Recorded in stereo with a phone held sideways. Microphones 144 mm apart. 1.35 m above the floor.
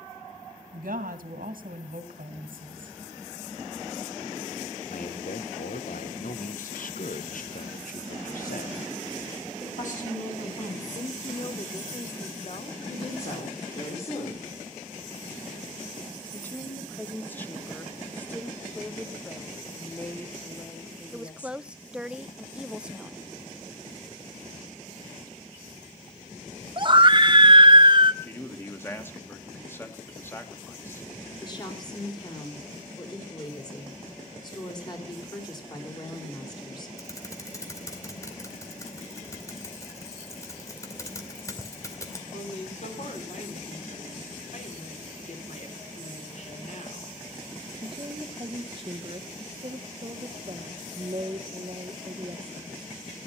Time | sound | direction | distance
0.7 | a woman speaking | 75° right (ahead or behind) | 2 m
4.9 | a man speaking | 70° left (ahead or behind) | 1.1 m
9.6 | a woman speaking | 60° left (ahead or behind) | 7 m
10.9 | a woman speaking | 40° left (ahead or behind) | 0.7 m
12.9 | a woman speaking | 40° left (ahead or behind) | 5 m
16.3 | a woman speaking | 15° left (ahead or behind) | 1.6 m
21.1 | a woman speaking | 5° right (ahead or behind) | 0.5 m
26.8 | a scream | 35° right (ahead or behind) | 1.2 m
28.2 | a man speaking | 15° left (ahead or behind) | 2.0 m
31.4 | a woman speaking | 30° left (ahead or behind) | 3.5 m
37.0 | typing on a keyboard | 20° left (ahead or behind) | 2.5 m
42.3 | a woman speaking | 55° left (ahead or behind) | 3.5 m
47.8 | a woman speaking | 35° right (ahead or behind) | 0.8 m